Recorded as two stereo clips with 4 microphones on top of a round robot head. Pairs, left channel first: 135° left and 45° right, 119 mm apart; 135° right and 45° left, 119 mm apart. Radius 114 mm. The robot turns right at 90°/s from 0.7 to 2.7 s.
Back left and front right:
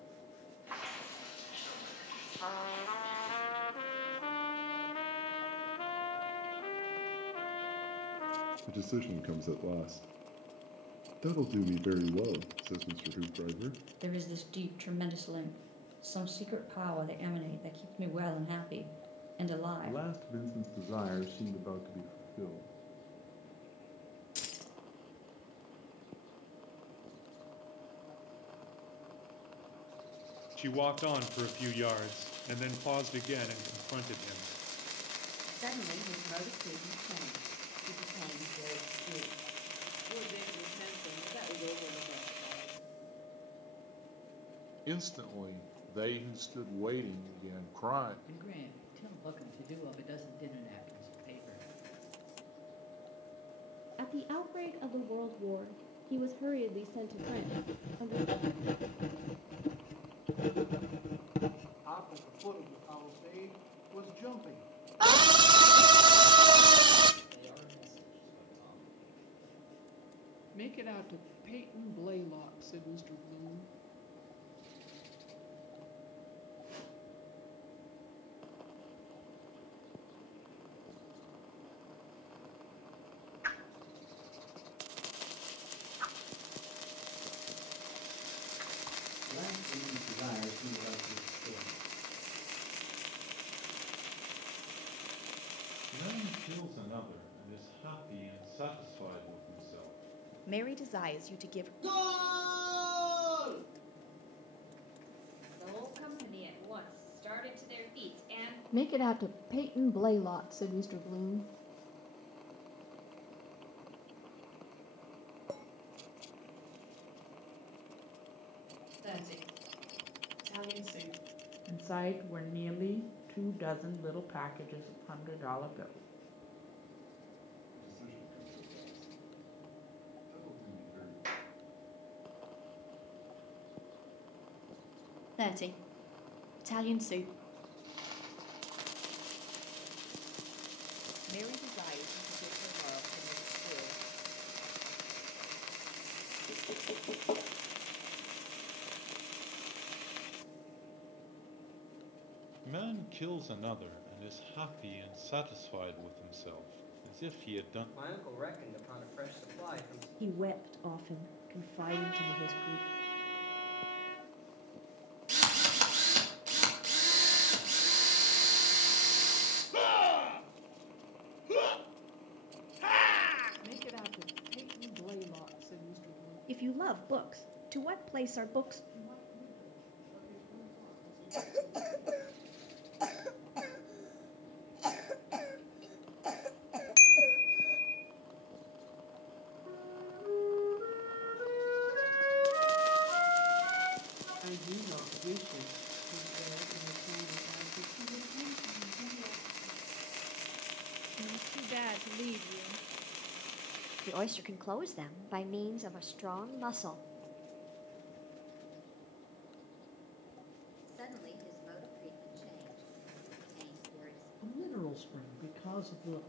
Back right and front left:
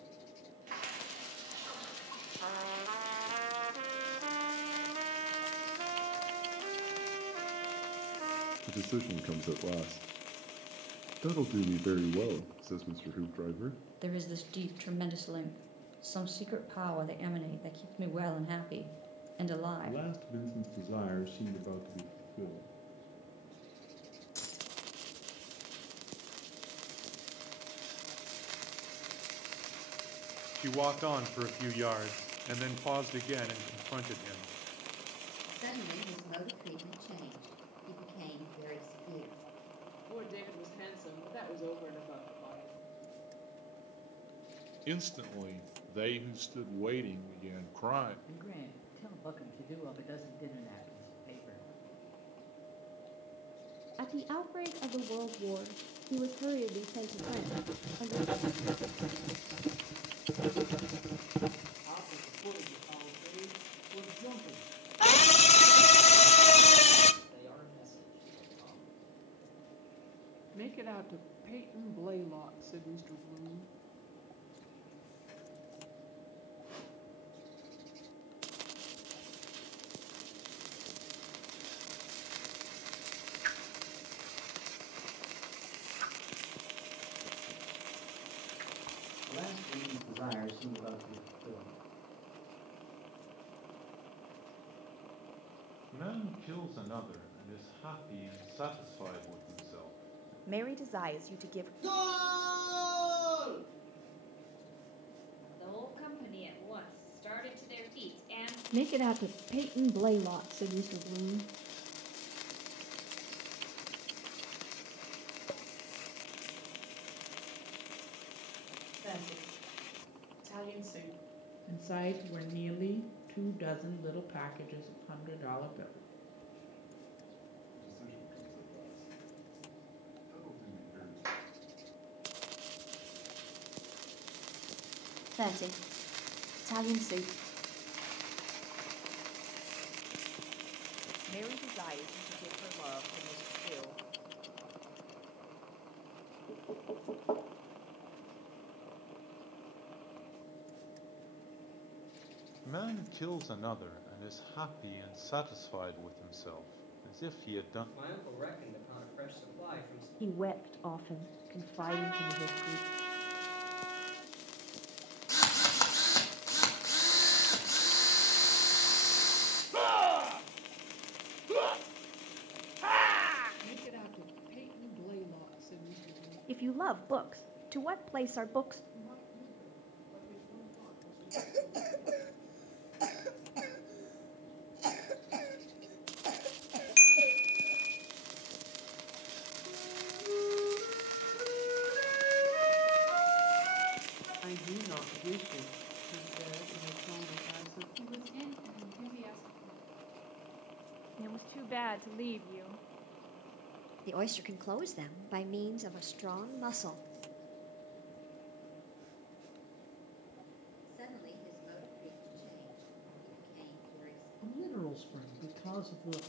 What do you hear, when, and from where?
0.7 s dripping: 30° left, 1.4 m; by 3.4 s 150° right, 1.4 m
2.4 s a trumpet: 60° left, 0.7 m; by 8.6 s 90° left, 0.7 m
8.7 s a man speaking: 20° right, 0.8 m
14.0 s a woman speaking: 5° right, 1.8 m
19.8 s a man speaking: 155° right, 1.3 m
24.4 s keys jangling: 155° left, 0.8 m
30.6 s a man speaking: 120° left, 1.2 m
35.5 s a woman speaking: 130° right, 3 m
40.1 s a woman speaking: 160° left, 3 m
44.9 s a man speaking: 15° left, 0.9 m
48.3 s a man speaking: 150° left, 2.0 m
54.0 s a woman speaking: 10° right, 0.6 m
57.2 s writing: 125° left, 0.6 m
61.8 s a man speaking: 145° right, 3 m
65.0 s a scream: 100° right, 0.8 m
67.2 s a man speaking: 25° right, 7 m
70.5 s a woman speaking: 115° left, 1.2 m
76.6 s a whoosh: 55° right, 5 m
83.4 s a whoosh: 30° left, 1.0 m
89.3 s a man speaking: 30° right, 7.5 m
95.9 s a man speaking: 35° right, 2 m
100.5 s a woman speaking: 115° left, 0.9 m
101.8 s a shout: straight ahead, 7 m
105.6 s a woman speaking: 90° right, 5 m
108.7 s a woman speaking: 75° left, 0.8 m
115.5 s a clink: 105° right, 0.6 m
119.0 s a woman speaking: 30° right, 6.5 m
121.7 s a woman speaking: 150° right, 1.4 m
127.7 s a man speaking: 30° right, 8.5 m
131.2 s a clap: 25° right, 2.5 m
135.4 s a woman speaking: 110° left, 1.1 m
137.8 s a dropped coin: 10° right, 0.9 m
141.3 s a woman speaking: 140° left, 1.3 m
146.5 s knocking: 165° left, 1.7 m
152.7 s a man speaking: 75° right, 1.0 m
157.9 s a man speaking: 150° right, 4.5 m
160.2 s a woman speaking: 60° right, 1.2 m
161.8 s a trumpet: 30° right, 5.5 m
165.3 s a drill: 70° right, 1.9 m
169.7 s a scream: 120° left, 1.3 m
173.6 s a woman speaking: 150° right, 1.9 m
176.5 s a woman speaking: 30° right, 0.8 m
178.9 s a woman speaking: 50° right, 6 m
181.3 s a cough: 40° left, 0.8 m
187.0 s a chime: 165° right, 0.5 m
189.7 s a flute: 15° left, 3.5 m
194.4 s a woman speaking: 60° right, 2.5 m
198.0 s a woman speaking: 35° right, 8 m
201.2 s a woman speaking: 60° right, 0.7 m
204.1 s a woman speaking: 40° left, 0.8 m
210.8 s a woman speaking: 135° right, 4 m
214.4 s a man speaking: straight behind, 1.2 m